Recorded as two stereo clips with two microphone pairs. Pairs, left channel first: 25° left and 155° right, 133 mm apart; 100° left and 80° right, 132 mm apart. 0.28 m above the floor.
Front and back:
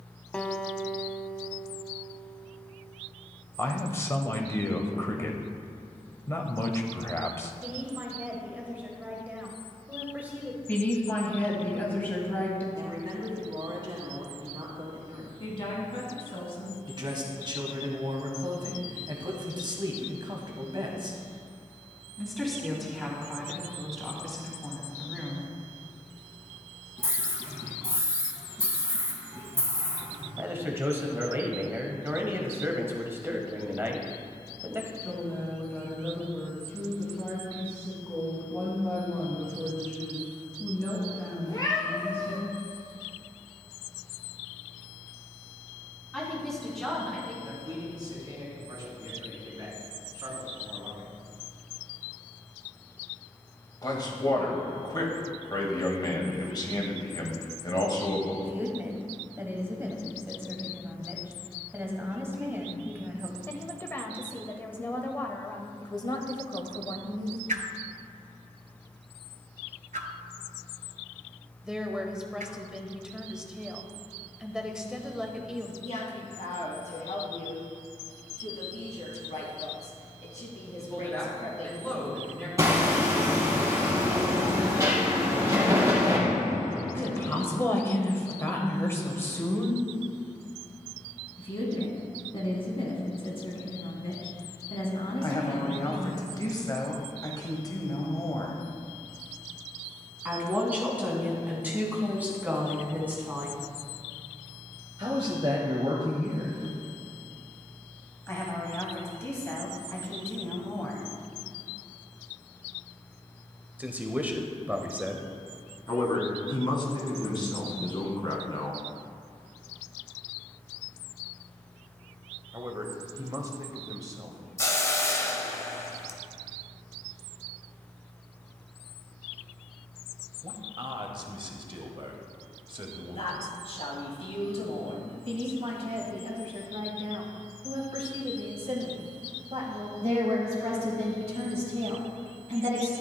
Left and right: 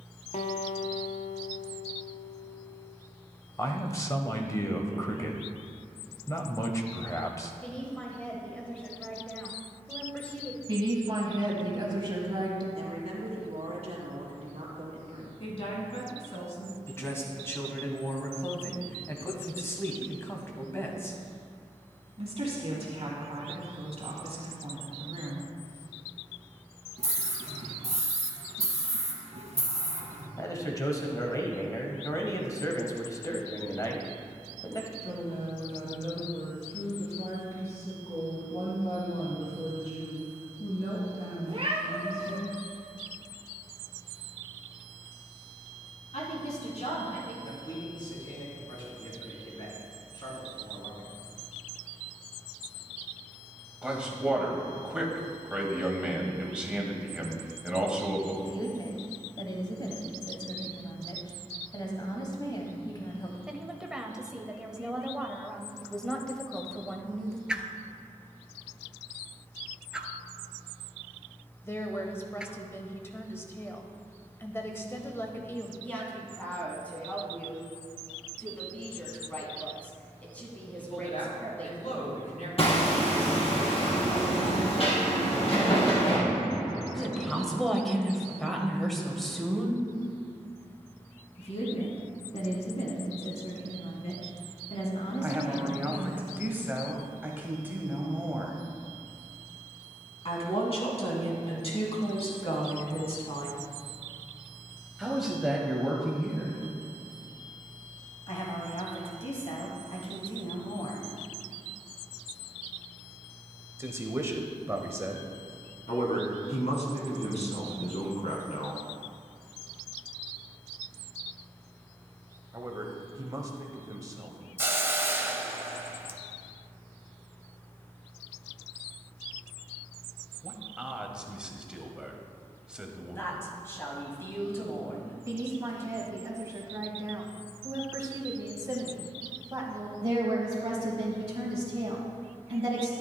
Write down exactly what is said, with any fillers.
I have some idea of cricket. Not much, perhaps. Beneath my head, the others are dragged down. Well, I proceeded. Beneath my head, the others are dragged down. And remember that you are a general and do not go to prison. They dined by themselves. They dressed the children in warmer clothing and put them to sleep in comfortable beds. Mister Skeelty had a private enclosed office in the corner of the room. Neither Sir Joseph nor Lady Maynard, nor any of the servants were disturbed during the night. But next to the man without another word threw the five pieces of gold one by one before the Jew, who knelt down and said, I think Mister John might be the fleeting satanic impression yesterday came back. Sharper more loving. Glass of water, quick, cried the young man, and it was handed to him, and also a book. You admit that it is evident, said Sir Nicolai, that as an honest man, he cannot help it. Then he looked around to see that there was no other water around. It was not difficult for one who knew. There where his breast had been, he turned his tail, and that extended like an eel. He had the power to help you to the leisure to write books. It should be his great privilege. Load. Is it possible I can have forgotten her so soon? If you admit that it is a benefit, said Sir Nicolai Fitch, that as an honest I have already offered to do so, I can do no more. Add one chopped onion and two cloves of garlic at its time. How is it that you're working here? I have already offered to do so, I can do no more. Since you wish it, Bobby said. However, he must think of himself in his own craft now. However, he must think of himself. What odds, Missus Dilbert, said the woman. That shall we feel to mourn. Beneath my head, the others are dragged down. Who have preceded me and sent me? Flat there where his breast had been, he turned his tail, and that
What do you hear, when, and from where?
0.3 s a guitar: 105° left, 0.6 m
3.6 s a man speaking: 70° left, 1.0 m
7.6 s a woman speaking: 155° left, 1.3 m
10.7 s a woman speaking: 45° right, 2 m
12.7 s a woman speaking: 105° right, 2.5 m
15.4 s a woman speaking: 65° left, 2.5 m
16.9 s a man speaking: 165° left, 1.7 m
22.2 s a woman speaking: 65° right, 2.5 m
27.0 s a scream: 85° right, 2 m
30.4 s a man speaking: 145° left, 1.2 m
35.0 s a woman speaking: 95° left, 2.5 m
41.5 s a cat meowing: 35° right, 1.6 m
46.1 s a woman speaking: 110° left, 3.5 m
47.4 s a man speaking: 150° left, 3 m
53.8 s a man speaking: 5° right, 1.7 m
58.4 s a woman speaking: 140° left, 1.4 m
63.5 s a woman speaking: 10° right, 0.9 m
65.8 s a woman speaking: 15° left, 1.0 m
67.5 s a whoosh: 165° right, 0.7 m
71.6 s a woman speaking: 130° left, 0.9 m
75.8 s a woman speaking: 20° left, 2.0 m
80.8 s a man speaking: 100° left, 4 m
82.6 s hammering: 140° left, 4 m
86.9 s a woman speaking: 10° left, 1.4 m
91.4 s a woman speaking: 65° left, 2 m
95.2 s a woman speaking: 15° right, 1.2 m
100.2 s a woman speaking: 130° left, 2.5 m
105.0 s a man speaking: 170° right, 1.4 m
108.3 s a woman speaking: 85° left, 1.4 m
113.8 s a man speaking: 100° right, 0.9 m
115.9 s a man speaking: 75° left, 2 m
122.5 s a man speaking: 120° right, 1.2 m
124.6 s a hiss: 25° right, 0.7 m
130.4 s a man speaking: 160° right, 1.1 m
133.2 s a woman speaking: 35° left, 2 m
135.2 s a woman speaking: 140° right, 1.9 m
140.0 s a woman speaking: 115° right, 2.5 m